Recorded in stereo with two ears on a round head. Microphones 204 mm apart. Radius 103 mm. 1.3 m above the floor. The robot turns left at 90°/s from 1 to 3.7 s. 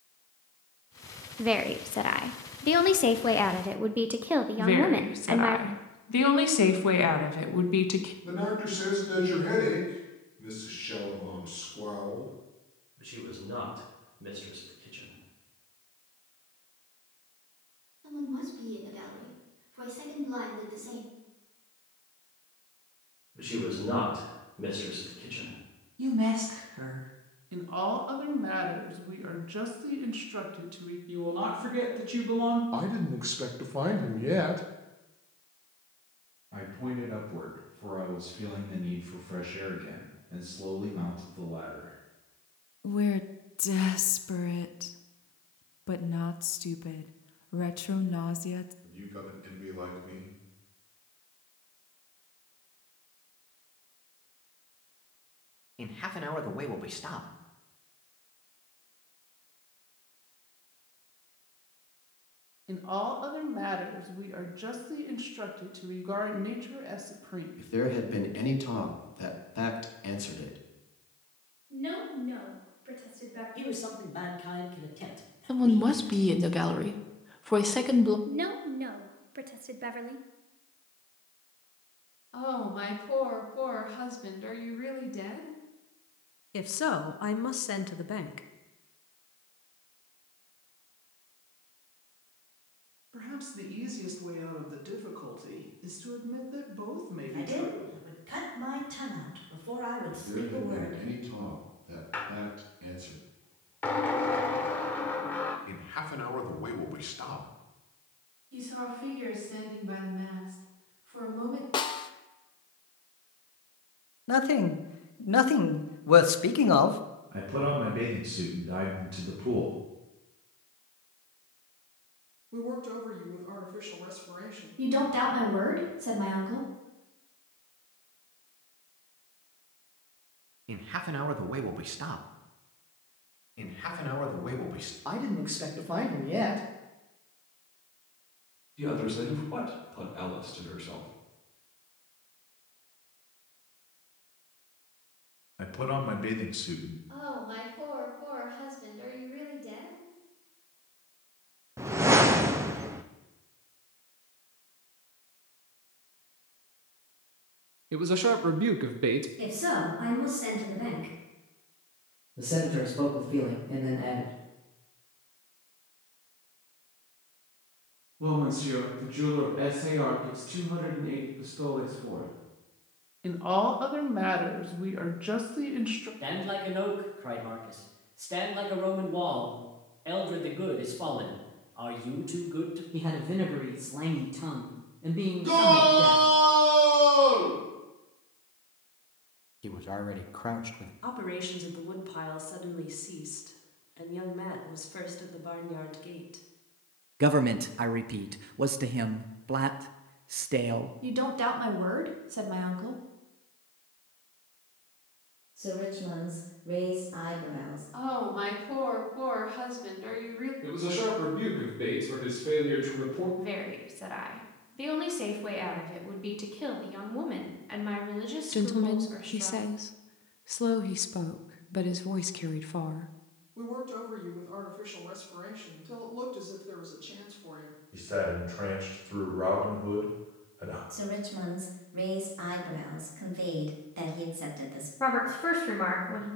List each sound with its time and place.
1.4 s a woman speaking: 165° right, 0.5 m; by 5.6 s 10° right, 0.5 m
4.6 s a woman speaking: 85° left, 1.2 m
8.2 s a man speaking: 10° left (ahead or behind), 5 m
13.0 s a man speaking: 50° right (ahead or behind), 4.5 m
18.0 s a woman speaking: 80° right, 4 m
23.4 s a man speaking: 5° right (ahead or behind), 3.5 m
26.0 s a woman speaking: 75° right (ahead or behind), 1.3 m
27.5 s a woman speaking: 75° right (ahead or behind), 1.4 m
31.1 s a woman speaking: 65° right (ahead or behind), 3 m
32.7 s a man speaking: 15° right (ahead or behind), 1.2 m
36.5 s a man speaking: 30° right (ahead or behind), 5.5 m
42.8 s a woman speaking: 75° left (ahead or behind), 0.5 m
48.8 s a man speaking: 40° right (ahead or behind), 5 m
55.8 s a man speaking: 5° left (ahead or behind), 1.1 m
62.7 s a woman speaking: 15° right (ahead or behind), 1.5 m
67.6 s a man speaking: 85° left, 1.6 m
71.7 s a woman speaking: 45° right (ahead or behind), 4.5 m
73.5 s a man speaking: 35° left (ahead or behind), 3 m
75.5 s a woman speaking: centre (ahead or behind), 0.7 m
78.3 s a woman speaking: 40° right (ahead or behind), 0.8 m
82.3 s a woman speaking: 50° left (ahead or behind), 1.5 m
86.5 s a woman speaking: 65° left (ahead or behind), 0.7 m
93.1 s a woman speaking: 55° right (ahead or behind), 2 m
97.2 s a woman speaking: 60° right (ahead or behind), 4.5 m
100.1 s a man speaking: 85° right, 2 m
102.1 s a squeak: 10° left (ahead or behind), 1.1 m
105.7 s a man speaking: 65° left (ahead or behind), 1.7 m
108.5 s a woman speaking: 55° right (ahead or behind), 5.5 m
111.7 s a snare drum: 20° left (ahead or behind), 0.5 m
114.3 s a man speaking: 85° left, 0.8 m
117.3 s a man speaking: 45° right (ahead or behind), 1.5 m
122.5 s a woman speaking: 45° right (ahead or behind), 2.5 m
124.8 s a woman speaking: 70° right (ahead or behind), 3.5 m
130.7 s a man speaking: 60° right (ahead or behind), 0.6 m
133.6 s a man speaking: 60° left (ahead or behind), 2 m
135.1 s a man speaking: 10° right (ahead or behind), 1.8 m
138.8 s a man speaking: centre (ahead or behind), 5 m
145.6 s a man speaking: 55° left (ahead or behind), 1.3 m
147.1 s a woman speaking: 30° right (ahead or behind), 5 m
151.8 s a whoosh: 10° right (ahead or behind), 0.5 m
157.9 s a man speaking: 70° right (ahead or behind), 0.5 m
159.4 s a woman speaking: 55° right (ahead or behind), 3.5 m
162.4 s a man speaking: 20° right (ahead or behind), 4.5 m
168.2 s a woman speaking: 60° right (ahead or behind), 2 m
173.2 s a woman speaking: 5° right (ahead or behind), 1.1 m
176.2 s a man speaking: 15° right (ahead or behind), 3 m
182.9 s a man speaking: 10° right (ahead or behind), 1.2 m
185.4 s a shout: 50° right (ahead or behind), 5.5 m
189.6 s a man speaking: 20° left (ahead or behind), 0.9 m
191.0 s a woman speaking: 40° left (ahead or behind), 2.0 m
197.2 s a man speaking: 40° right (ahead or behind), 0.5 m
201.0 s a woman speaking: 75° right (ahead or behind), 1.3 m
205.6 s a woman speaking: 25° right (ahead or behind), 2 m
207.9 s a woman speaking: 5° right (ahead or behind), 3.5 m
210.6 s a man speaking: 20° right (ahead or behind), 4.5 m
213.4 s a woman speaking: centre (ahead or behind), 2.5 m
218.5 s a woman speaking: 45° left (ahead or behind), 0.7 m
223.6 s a woman speaking: 25° right (ahead or behind), 2.5 m
227.9 s a man speaking: 20° right (ahead or behind), 4.5 m
230.9 s a woman speaking: 85° right, 2 m
235.0 s a woman speaking: 15° left (ahead or behind), 2.5 m